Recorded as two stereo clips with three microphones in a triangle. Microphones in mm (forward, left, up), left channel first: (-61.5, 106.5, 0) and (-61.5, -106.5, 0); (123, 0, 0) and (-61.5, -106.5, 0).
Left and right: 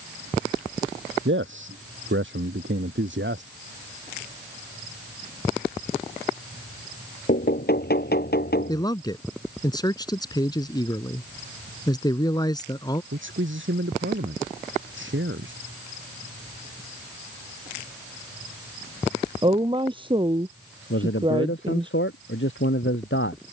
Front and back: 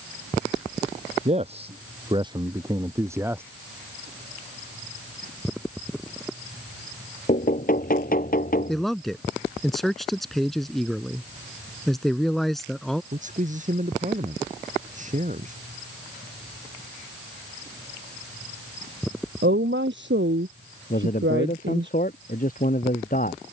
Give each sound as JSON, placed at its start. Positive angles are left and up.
{"t": 1.2, "sound": "a man speaking", "azimuth_deg": -95}
{"t": 7.3, "sound": "knocking", "azimuth_deg": 65}
{"t": 8.7, "sound": "a man speaking", "azimuth_deg": 115}
{"t": 13.1, "sound": "a man speaking", "azimuth_deg": -100}
{"t": 19.4, "sound": "a woman speaking", "azimuth_deg": -155}
{"t": 20.9, "sound": "a man speaking", "azimuth_deg": 75}